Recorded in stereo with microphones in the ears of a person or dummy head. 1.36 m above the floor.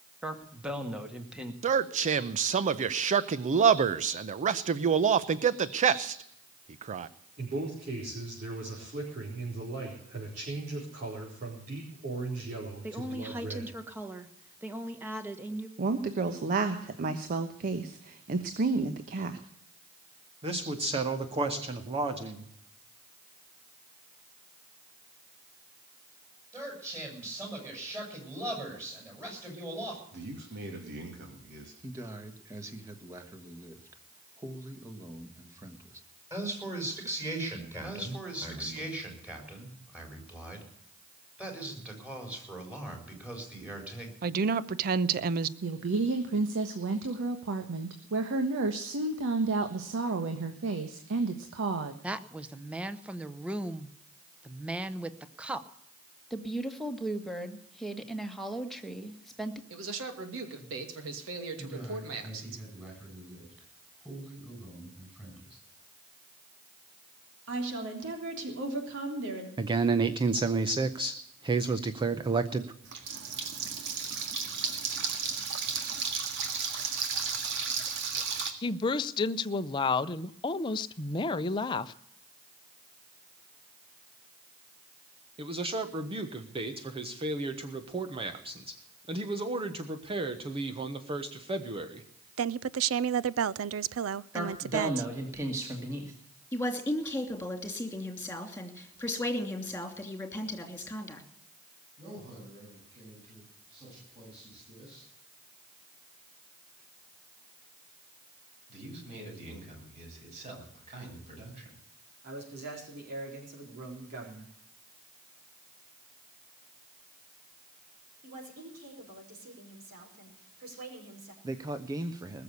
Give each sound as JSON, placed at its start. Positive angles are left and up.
{"t": 0.2, "sound": "a man speaking", "side_deg": -5, "distance_m": 1.9}
{"t": 1.6, "sound": "a man speaking", "side_deg": -35, "distance_m": 0.7}
{"t": 7.4, "sound": "a man speaking", "side_deg": -45, "distance_m": 4.5}
{"t": 12.8, "sound": "a woman speaking", "side_deg": -10, "distance_m": 1.6}
{"t": 15.8, "sound": "a woman speaking", "side_deg": -50, "distance_m": 1.1}
{"t": 20.4, "sound": "a man speaking", "side_deg": -30, "distance_m": 1.9}
{"t": 26.5, "sound": "a man speaking", "side_deg": -15, "distance_m": 8.5}
{"t": 30.1, "sound": "a man speaking", "side_deg": -60, "distance_m": 2.5}
{"t": 31.8, "sound": "a man speaking", "side_deg": -15, "distance_m": 1.6}
{"t": 36.3, "sound": "a man speaking", "side_deg": -15, "distance_m": 5.5}
{"t": 37.8, "sound": "a man speaking", "side_deg": -5, "distance_m": 4.5}
{"t": 44.2, "sound": "a woman speaking", "side_deg": -50, "distance_m": 0.8}
{"t": 45.6, "sound": "a woman speaking", "side_deg": -65, "distance_m": 1.3}
{"t": 52.0, "sound": "a woman speaking", "side_deg": -5, "distance_m": 0.8}
{"t": 56.3, "sound": "a woman speaking", "side_deg": 0, "distance_m": 1.5}
{"t": 59.7, "sound": "a man speaking", "side_deg": -75, "distance_m": 2.5}
{"t": 61.6, "sound": "a man speaking", "side_deg": -10, "distance_m": 8.0}
{"t": 67.5, "sound": "a woman speaking", "side_deg": -75, "distance_m": 3.0}
{"t": 69.6, "sound": "a man speaking", "side_deg": -25, "distance_m": 0.7}
{"t": 72.8, "sound": "a running tap", "side_deg": -60, "distance_m": 1.6}
{"t": 78.6, "sound": "a woman speaking", "side_deg": 25, "distance_m": 0.7}
{"t": 85.4, "sound": "a man speaking", "side_deg": -25, "distance_m": 1.4}
{"t": 92.4, "sound": "a woman speaking", "side_deg": -70, "distance_m": 0.5}
{"t": 94.3, "sound": "a man speaking", "side_deg": -15, "distance_m": 2.0}
{"t": 96.5, "sound": "a woman speaking", "side_deg": 10, "distance_m": 3.0}
{"t": 102.0, "sound": "a man speaking", "side_deg": -30, "distance_m": 9.0}
{"t": 108.7, "sound": "a man speaking", "side_deg": -40, "distance_m": 7.5}
{"t": 112.2, "sound": "a man speaking", "side_deg": -55, "distance_m": 4.5}
{"t": 118.2, "sound": "a woman speaking", "side_deg": -45, "distance_m": 5.0}
{"t": 121.4, "sound": "a man speaking", "side_deg": -20, "distance_m": 0.7}